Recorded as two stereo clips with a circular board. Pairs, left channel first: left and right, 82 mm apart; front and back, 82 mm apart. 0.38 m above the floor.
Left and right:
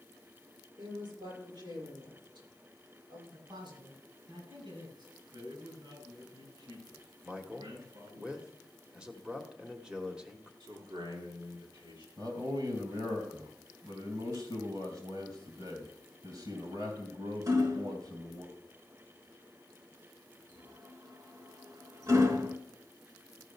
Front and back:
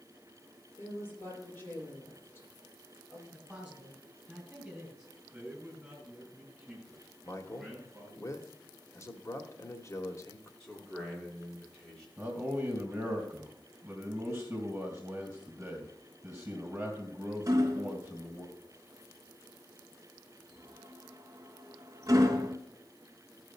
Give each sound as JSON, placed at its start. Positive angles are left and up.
{"t": 0.8, "sound": "a woman speaking", "azimuth_deg": -70, "distance_m": 7.5}
{"t": 3.3, "sound": "a man speaking", "azimuth_deg": -100, "distance_m": 4.5}
{"t": 5.3, "sound": "a man speaking", "azimuth_deg": -100, "distance_m": 5.5}
{"t": 7.2, "sound": "a man speaking", "azimuth_deg": -15, "distance_m": 1.5}
{"t": 10.6, "sound": "a man speaking", "azimuth_deg": -85, "distance_m": 5.0}
{"t": 12.2, "sound": "a man speaking", "azimuth_deg": -110, "distance_m": 3.0}
{"t": 17.5, "sound": "hammering", "azimuth_deg": -130, "distance_m": 1.3}